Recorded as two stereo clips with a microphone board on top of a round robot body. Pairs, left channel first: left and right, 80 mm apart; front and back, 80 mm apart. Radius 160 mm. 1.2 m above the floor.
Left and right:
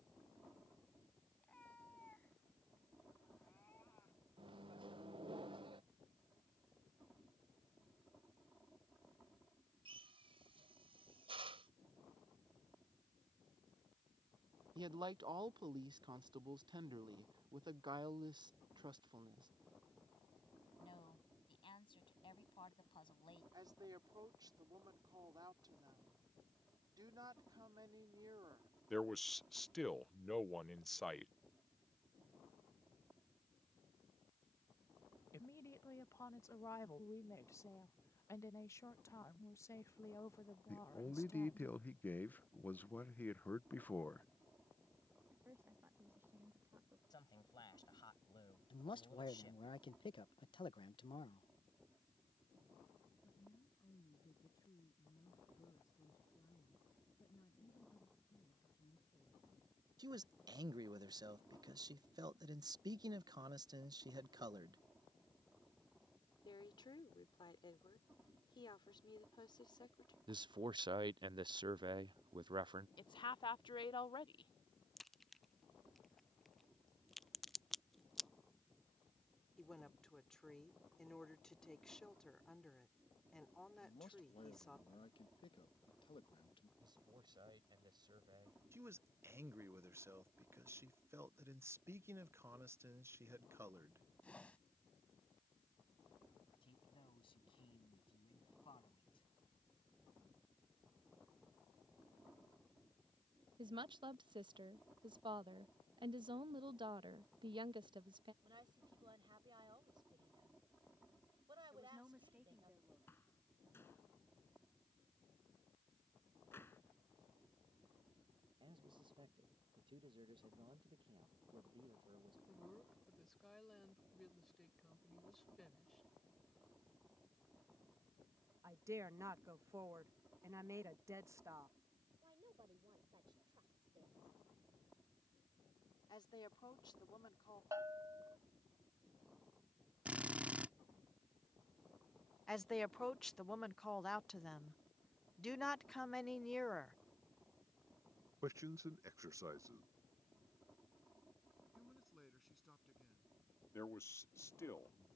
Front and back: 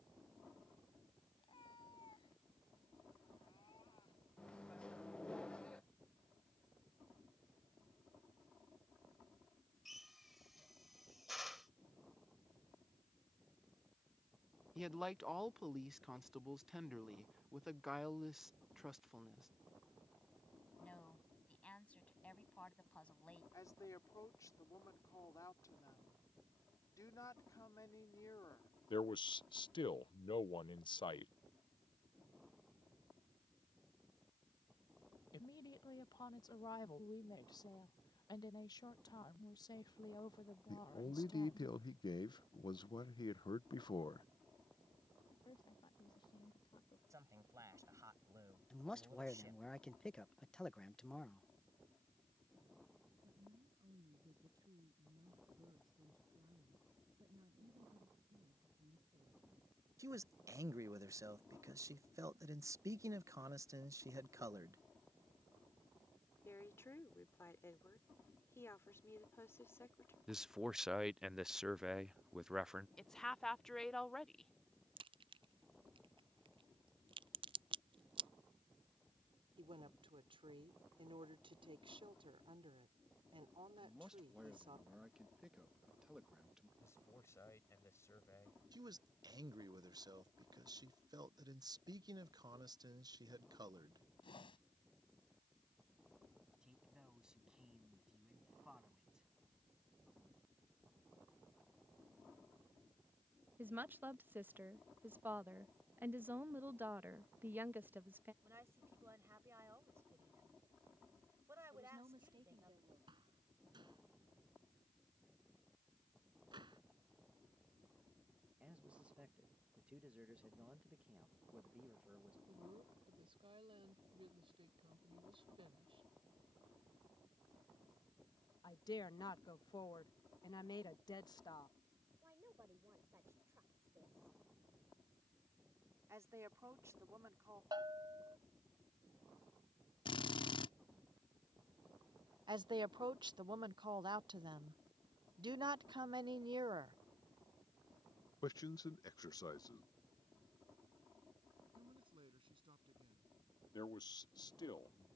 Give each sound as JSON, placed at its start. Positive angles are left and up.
{"t": 1.4, "sound": "a cat meowing", "azimuth_deg": 15}
{"t": 4.4, "sound": "a microwave", "azimuth_deg": -80}
{"t": 9.8, "sound": "a drill", "azimuth_deg": -95}
{"t": 14.8, "sound": "a man speaking", "azimuth_deg": -95}
{"t": 20.8, "sound": "a woman speaking", "azimuth_deg": 75}
{"t": 23.5, "sound": "a woman speaking", "azimuth_deg": -50}
{"t": 28.9, "sound": "a man speaking", "azimuth_deg": 5}
{"t": 35.3, "sound": "a woman speaking", "azimuth_deg": 35}
{"t": 40.7, "sound": "a man speaking", "azimuth_deg": 20}
{"t": 45.3, "sound": "a woman speaking", "azimuth_deg": -30}
{"t": 47.1, "sound": "a man speaking", "azimuth_deg": 125}
{"t": 48.7, "sound": "a man speaking", "azimuth_deg": 80}
{"t": 53.2, "sound": "a woman speaking", "azimuth_deg": 140}
{"t": 60.0, "sound": "a man speaking", "azimuth_deg": -130}
{"t": 66.5, "sound": "a woman speaking", "azimuth_deg": 60}
{"t": 70.3, "sound": "a man speaking", "azimuth_deg": -100}
{"t": 73.0, "sound": "a woman speaking", "azimuth_deg": 85}
{"t": 75.0, "sound": "a crack", "azimuth_deg": 180}
{"t": 79.6, "sound": "a woman speaking", "azimuth_deg": 175}
{"t": 83.8, "sound": "a man speaking", "azimuth_deg": 95}
{"t": 86.8, "sound": "a man speaking", "azimuth_deg": -60}
{"t": 88.7, "sound": "a man speaking", "azimuth_deg": -150}
{"t": 94.2, "sound": "a whoosh", "azimuth_deg": 15}
{"t": 96.6, "sound": "a man speaking", "azimuth_deg": 100}
{"t": 103.6, "sound": "a woman speaking", "azimuth_deg": -115}
{"t": 108.4, "sound": "a woman speaking", "azimuth_deg": -120}
{"t": 111.7, "sound": "a woman speaking", "azimuth_deg": -165}
{"t": 113.1, "sound": "a door slam", "azimuth_deg": 155}
{"t": 118.6, "sound": "a man speaking", "azimuth_deg": -105}
{"t": 122.5, "sound": "a woman speaking", "azimuth_deg": 180}
{"t": 128.6, "sound": "a woman speaking", "azimuth_deg": -35}
{"t": 132.2, "sound": "a woman speaking", "azimuth_deg": -120}
{"t": 136.1, "sound": "a woman speaking", "azimuth_deg": 120}
{"t": 137.7, "sound": "a bell", "azimuth_deg": -145}
{"t": 140.1, "sound": "a drill", "azimuth_deg": -15}
{"t": 142.5, "sound": "a woman speaking", "azimuth_deg": 175}
{"t": 148.4, "sound": "a man speaking", "azimuth_deg": -40}
{"t": 151.7, "sound": "a man speaking", "azimuth_deg": 180}
{"t": 153.7, "sound": "a man speaking", "azimuth_deg": 30}